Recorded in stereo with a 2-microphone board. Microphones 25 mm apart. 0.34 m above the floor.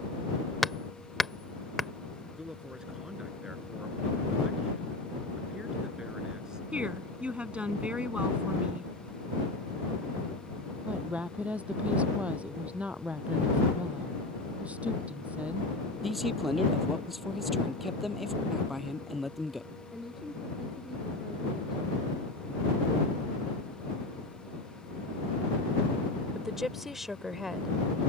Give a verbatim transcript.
Villefort's conduct, therefore, appeared to the Baroness. Here, you have done very well for me. But rapid as the pace was, it was not rapid enough for Willem, who stooped and said, "These he plundered of what was for his turn, kept them a fortnight by him, and let them go." But the gypsy shook her head.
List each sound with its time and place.
0.6 s hammering: 10° left (ahead or behind)
2.4 s a man speaking: 30° right (ahead or behind)
6.7 s a woman speaking: 65° right (ahead or behind)
10.9 s a woman speaking: 70° right (ahead or behind)
16.0 s a man speaking: 5° right (ahead or behind)
19.9 s a woman speaking: 15° right (ahead or behind)
26.4 s a woman speaking: 10° right (ahead or behind)